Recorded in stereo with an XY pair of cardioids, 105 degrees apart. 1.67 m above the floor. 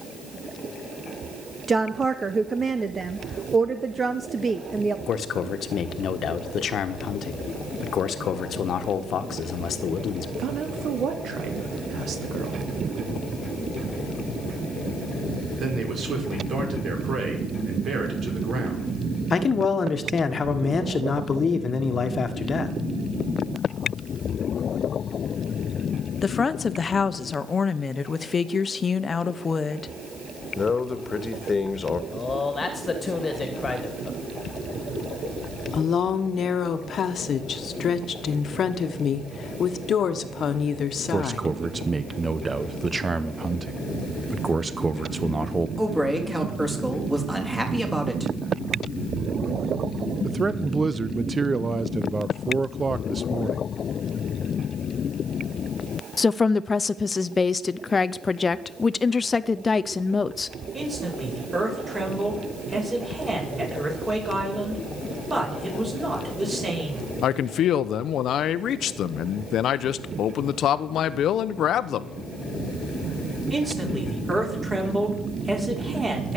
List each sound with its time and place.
1.7 s a woman speaking: 35° right, 0.9 m
5.1 s a man speaking: 60° left, 1.5 m
10.4 s a woman speaking: 70° right, 3 m
15.6 s a man speaking: 60° right, 5.5 m
19.3 s a man speaking: 40° left, 1.6 m
26.2 s a woman speaking: 35° left, 1.2 m
30.6 s a man speaking: 30° left, 1.9 m
32.1 s a man speaking: 25° left, 2 m
35.7 s a woman speaking: 50° left, 1.4 m
41.1 s a man speaking: 25° right, 0.9 m
45.8 s a man speaking: 15° right, 3.5 m
50.2 s a man speaking: 30° right, 0.6 m
56.2 s a woman speaking: 25° left, 0.6 m
60.7 s a man speaking: 30° right, 7.5 m
67.2 s a man speaking: 65° left, 0.9 m
73.5 s a man speaking: 25° right, 5 m